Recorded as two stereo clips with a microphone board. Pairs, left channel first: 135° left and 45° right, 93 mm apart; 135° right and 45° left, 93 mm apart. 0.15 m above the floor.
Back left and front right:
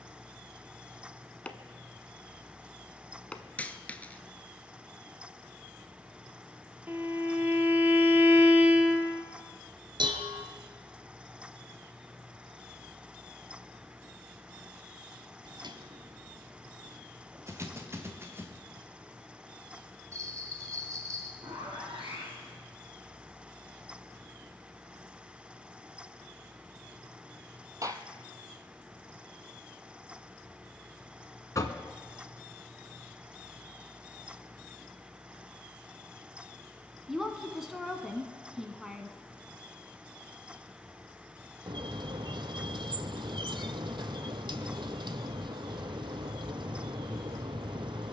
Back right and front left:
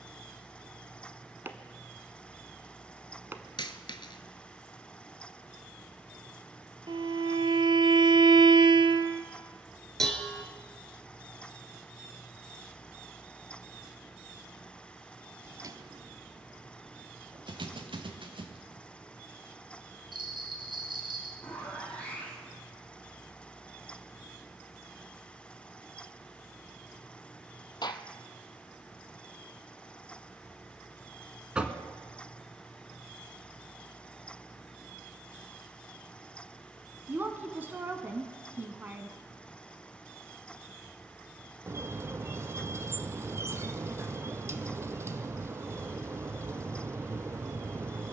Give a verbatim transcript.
You won't keep the store open? He inquired.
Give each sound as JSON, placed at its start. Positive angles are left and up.
{"t": 1.4, "sound": "chopping", "azimuth_deg": 75, "distance_m": 0.9}
{"t": 3.6, "sound": "a dropped coin", "azimuth_deg": -155, "distance_m": 0.8}
{"t": 6.9, "sound": "a violin", "azimuth_deg": 25, "distance_m": 1.3}
{"t": 10.0, "sound": "dishes clattering", "azimuth_deg": -50, "distance_m": 1.4}
{"t": 15.4, "sound": "footsteps", "azimuth_deg": -10, "distance_m": 1.1}
{"t": 20.1, "sound": "a bell", "azimuth_deg": 10, "distance_m": 2.5}
{"t": 21.4, "sound": "a zipper", "azimuth_deg": -55, "distance_m": 5.5}
{"t": 27.8, "sound": "a gunshot", "azimuth_deg": -95, "distance_m": 0.7}
{"t": 31.6, "sound": "knocking", "azimuth_deg": 115, "distance_m": 1.2}
{"t": 37.1, "sound": "a woman speaking", "azimuth_deg": 30, "distance_m": 1.1}
{"t": 41.7, "sound": "a squeak", "azimuth_deg": -15, "distance_m": 0.8}